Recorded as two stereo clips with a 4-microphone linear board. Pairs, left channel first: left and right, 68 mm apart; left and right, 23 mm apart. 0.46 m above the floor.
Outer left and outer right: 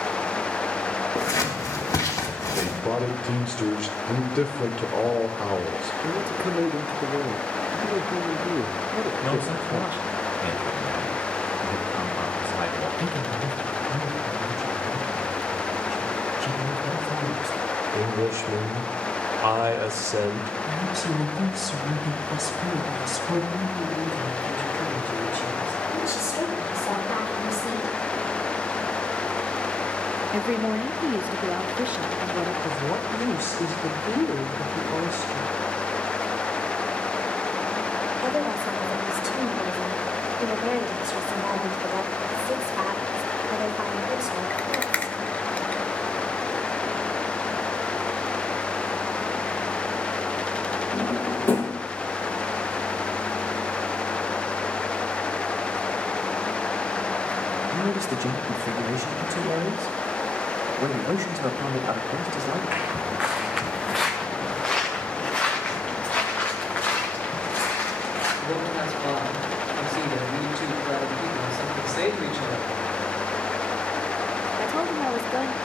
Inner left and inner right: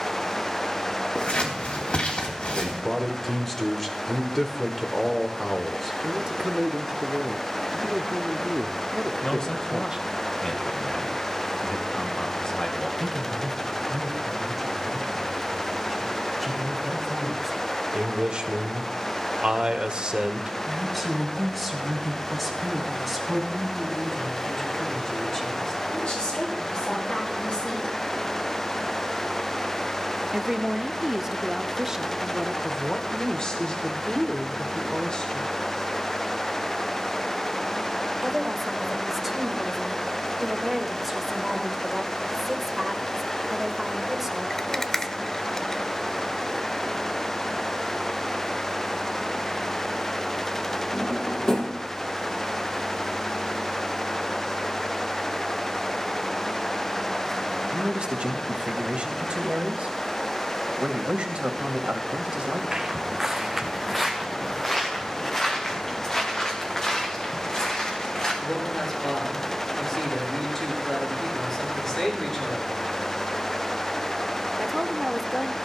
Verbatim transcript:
They bought it Teamsters, indifferent to all howls. They want to come out into the world. What do they really do? What a no, it's not much. Englishman, I ascend. Absolutely, surrounding prosperity, spreading the word of education. She straightened herself back in the seat. Every morning he used to go out fishing. But of what use is the beard of the oyster? Other vessel has at least two meters in it. They are very dexterous and dive into the depth with six fathoms, where they find good strong hooks. Notice the gender configuration of two areas, where the oceans are applied at a quantitative level. One has gone. You see that we two cloud people have something to say to each other. I told him I was going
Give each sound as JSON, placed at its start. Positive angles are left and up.
{"t": 1.1, "sound": "scissors", "side_deg": 60, "distance_m": 3.0}
{"t": 2.5, "sound": "a man speaking", "side_deg": 15, "distance_m": 1.4}
{"t": 6.0, "sound": "a man speaking", "side_deg": -30, "distance_m": 0.9}
{"t": 9.2, "sound": "a man speaking", "side_deg": 30, "distance_m": 2.0}
{"t": 13.0, "sound": "a man speaking", "side_deg": -5, "distance_m": 2.5}
{"t": 17.9, "sound": "a man speaking", "side_deg": -45, "distance_m": 1.3}
{"t": 20.7, "sound": "a woman speaking", "side_deg": 0, "distance_m": 3.5}
{"t": 23.5, "sound": "a man speaking", "side_deg": 30, "distance_m": 5.0}
{"t": 25.9, "sound": "a woman speaking", "side_deg": 50, "distance_m": 8.0}
{"t": 30.3, "sound": "a woman speaking", "side_deg": -20, "distance_m": 0.8}
{"t": 32.6, "sound": "a woman speaking", "side_deg": 40, "distance_m": 1.4}
{"t": 38.2, "sound": "a woman speaking", "side_deg": -10, "distance_m": 1.9}
{"t": 44.5, "sound": "a rattle", "side_deg": 25, "distance_m": 0.8}
{"t": 50.9, "sound": "a drawer", "side_deg": 35, "distance_m": 4.5}
{"t": 57.7, "sound": "a man speaking", "side_deg": -55, "distance_m": 2.5}
{"t": 62.7, "sound": "footsteps", "side_deg": -30, "distance_m": 1.9}
{"t": 68.4, "sound": "a man speaking", "side_deg": 20, "distance_m": 7.0}
{"t": 74.6, "sound": "a woman speaking", "side_deg": -5, "distance_m": 1.0}